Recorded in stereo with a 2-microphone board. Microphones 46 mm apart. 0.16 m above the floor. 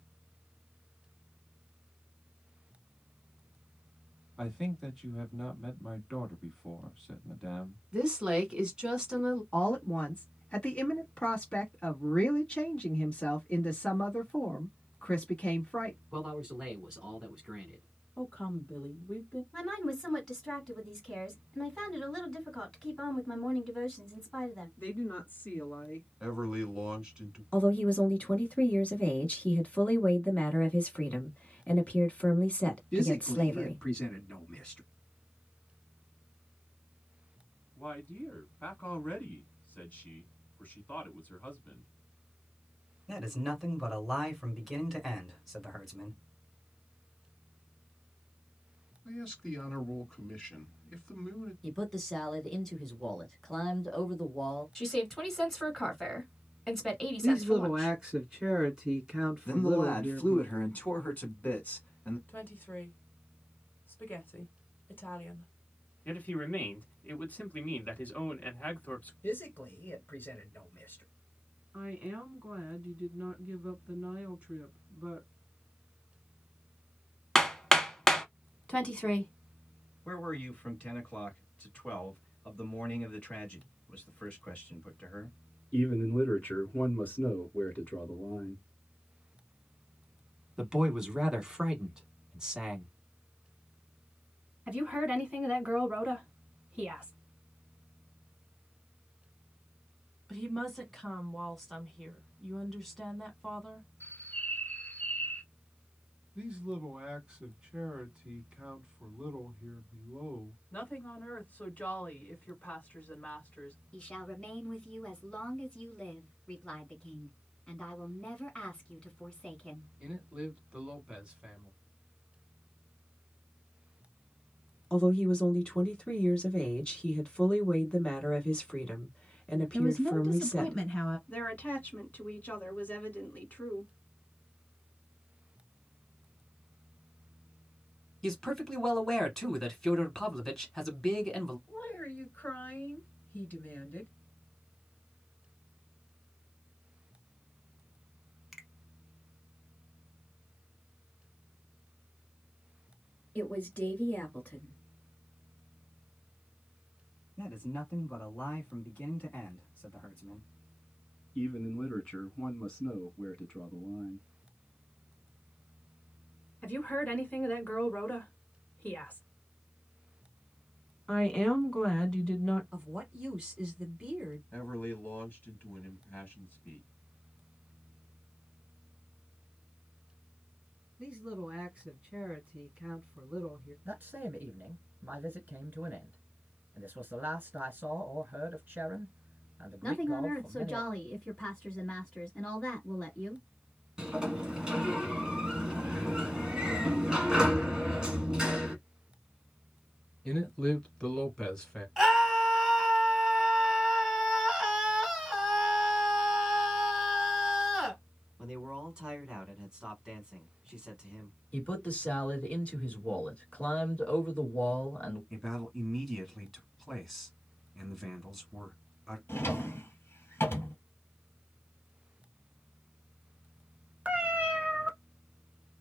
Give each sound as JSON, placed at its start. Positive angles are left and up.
{"t": 4.4, "sound": "a man speaking", "side_deg": 0, "distance_m": 1.2}
{"t": 7.9, "sound": "a woman speaking", "side_deg": -20, "distance_m": 1.2}
{"t": 9.5, "sound": "a woman speaking", "side_deg": 25, "distance_m": 1.2}
{"t": 16.1, "sound": "a man speaking", "side_deg": -10, "distance_m": 1.5}
{"t": 18.2, "sound": "a woman speaking", "side_deg": 30, "distance_m": 1.4}
{"t": 19.5, "sound": "a woman speaking", "side_deg": 10, "distance_m": 1.9}
{"t": 24.8, "sound": "a woman speaking", "side_deg": 40, "distance_m": 1.5}
{"t": 26.2, "sound": "a man speaking", "side_deg": -20, "distance_m": 1.3}
{"t": 27.5, "sound": "a woman speaking", "side_deg": 30, "distance_m": 1.1}
{"t": 32.9, "sound": "a man speaking", "side_deg": 20, "distance_m": 1.6}
{"t": 37.8, "sound": "a man speaking", "side_deg": 35, "distance_m": 2.0}
{"t": 43.1, "sound": "a man speaking", "side_deg": 0, "distance_m": 1.6}
{"t": 49.0, "sound": "a man speaking", "side_deg": 15, "distance_m": 2.0}
{"t": 51.6, "sound": "a man speaking", "side_deg": 5, "distance_m": 1.2}
{"t": 54.8, "sound": "a woman speaking", "side_deg": 10, "distance_m": 1.6}
{"t": 57.2, "sound": "a man speaking", "side_deg": -15, "distance_m": 1.8}
{"t": 59.5, "sound": "a man speaking", "side_deg": 35, "distance_m": 1.3}
{"t": 62.3, "sound": "a woman speaking", "side_deg": 45, "distance_m": 1.5}
{"t": 66.0, "sound": "a man speaking", "side_deg": 35, "distance_m": 1.2}
{"t": 69.2, "sound": "a man speaking", "side_deg": 50, "distance_m": 1.5}
{"t": 71.7, "sound": "a woman speaking", "side_deg": -30, "distance_m": 1.6}
{"t": 77.3, "sound": "hammering", "side_deg": 10, "distance_m": 0.6}
{"t": 78.7, "sound": "a woman speaking", "side_deg": 25, "distance_m": 1.3}
{"t": 80.0, "sound": "a man speaking", "side_deg": 25, "distance_m": 1.6}
{"t": 85.7, "sound": "a man speaking", "side_deg": 35, "distance_m": 1.5}
{"t": 90.6, "sound": "a man speaking", "side_deg": -15, "distance_m": 1.0}
{"t": 94.7, "sound": "a woman speaking", "side_deg": -30, "distance_m": 1.4}
{"t": 100.3, "sound": "a woman speaking", "side_deg": 5, "distance_m": 1.1}
{"t": 104.0, "sound": "a bird", "side_deg": 35, "distance_m": 0.5}
{"t": 106.3, "sound": "a man speaking", "side_deg": -20, "distance_m": 1.1}
{"t": 110.7, "sound": "a woman speaking", "side_deg": 30, "distance_m": 1.8}
{"t": 113.9, "sound": "a woman speaking", "side_deg": 15, "distance_m": 1.7}
{"t": 120.0, "sound": "a man speaking", "side_deg": -25, "distance_m": 1.2}
{"t": 124.9, "sound": "a woman speaking", "side_deg": 20, "distance_m": 1.1}
{"t": 129.7, "sound": "a woman speaking", "side_deg": 10, "distance_m": 1.9}
{"t": 131.3, "sound": "a woman speaking", "side_deg": 40, "distance_m": 1.5}
{"t": 138.2, "sound": "a man speaking", "side_deg": 5, "distance_m": 1.3}
{"t": 141.7, "sound": "a woman speaking", "side_deg": 35, "distance_m": 1.9}
{"t": 148.5, "sound": "a finger snap", "side_deg": -5, "distance_m": 0.8}
{"t": 153.3, "sound": "a woman speaking", "side_deg": 25, "distance_m": 1.3}
{"t": 157.4, "sound": "a man speaking", "side_deg": 25, "distance_m": 1.2}
{"t": 161.3, "sound": "a man speaking", "side_deg": 20, "distance_m": 1.9}
{"t": 166.6, "sound": "a woman speaking", "side_deg": 35, "distance_m": 1.5}
{"t": 171.1, "sound": "a woman speaking", "side_deg": 15, "distance_m": 1.0}
{"t": 172.7, "sound": "a woman speaking", "side_deg": -20, "distance_m": 1.0}
{"t": 174.5, "sound": "a man speaking", "side_deg": 35, "distance_m": 2.0}
{"t": 181.0, "sound": "a man speaking", "side_deg": -30, "distance_m": 1.7}
{"t": 183.8, "sound": "a man speaking", "side_deg": -40, "distance_m": 1.5}
{"t": 189.8, "sound": "a woman speaking", "side_deg": 10, "distance_m": 1.5}
{"t": 194.0, "sound": "a sliding door", "side_deg": -20, "distance_m": 1.2}
{"t": 200.2, "sound": "a man speaking", "side_deg": 15, "distance_m": 1.4}
{"t": 202.0, "sound": "a scream", "side_deg": 0, "distance_m": 1.8}
{"t": 208.4, "sound": "a man speaking", "side_deg": -20, "distance_m": 1.2}
{"t": 211.5, "sound": "a man speaking", "side_deg": 30, "distance_m": 1.5}
{"t": 215.3, "sound": "a man speaking", "side_deg": 0, "distance_m": 1.2}
{"t": 219.3, "sound": "a drawer", "side_deg": 70, "distance_m": 1.4}
{"t": 224.1, "sound": "a cat meowing", "side_deg": -30, "distance_m": 1.0}